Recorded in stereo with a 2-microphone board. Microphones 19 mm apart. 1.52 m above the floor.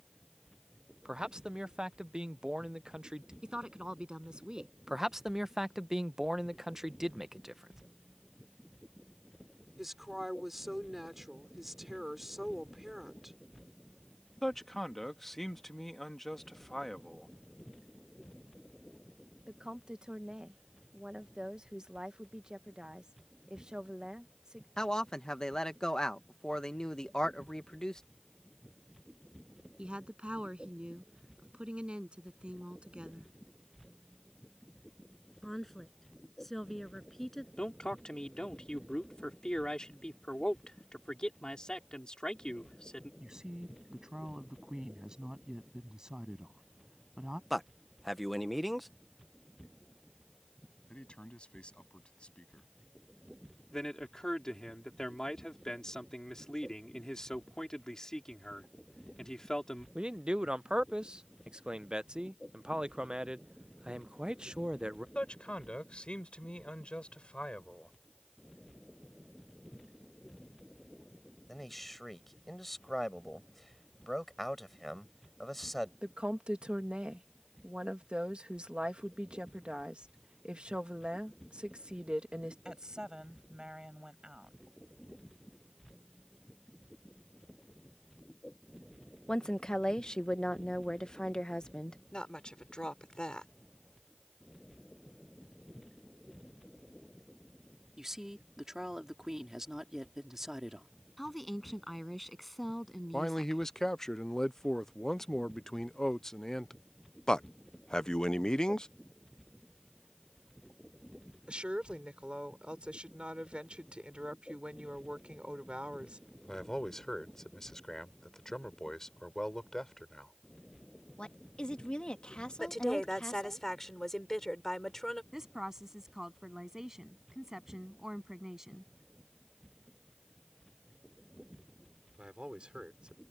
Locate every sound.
1.1 s a man speaking: 40° right (ahead or behind)
3.4 s a woman speaking: 60° right (ahead or behind)
4.9 s a man speaking: 30° right (ahead or behind)
9.8 s a woman speaking: 20° right (ahead or behind)
14.4 s a man speaking: 10° left (ahead or behind)
19.5 s a woman speaking: 40° right (ahead or behind)
24.8 s a man speaking: 35° left (ahead or behind)
29.8 s a woman speaking: 70° right (ahead or behind)
35.4 s a woman speaking: 20° left (ahead or behind)
37.6 s a man speaking: 55° left (ahead or behind)
43.2 s a woman speaking: 30° right (ahead or behind)
47.5 s a man speaking: 10° left (ahead or behind)
50.9 s a man speaking: 70° left (ahead or behind)
53.7 s a man speaking: 40° left (ahead or behind)
60.0 s a man speaking: 50° right (ahead or behind)
65.2 s a man speaking: 85° left
71.5 s a man speaking: centre (ahead or behind)
76.0 s a woman speaking: 90° right
82.7 s a woman speaking: 35° right (ahead or behind)
89.3 s a woman speaking: 55° left (ahead or behind)
92.1 s a woman speaking: 45° left (ahead or behind)
98.0 s a woman speaking: 30° right (ahead or behind)
101.2 s a woman speaking: 10° left (ahead or behind)
103.1 s a man speaking: 15° left (ahead or behind)
107.3 s a man speaking: 35° left (ahead or behind)
111.5 s a woman speaking: 85° right
116.5 s a man speaking: 30° left (ahead or behind)
121.2 s a woman speaking: 70° left (ahead or behind)
122.6 s a woman speaking: 15° left (ahead or behind)
125.3 s a woman speaking: 20° right (ahead or behind)
132.2 s a man speaking: 65° right (ahead or behind)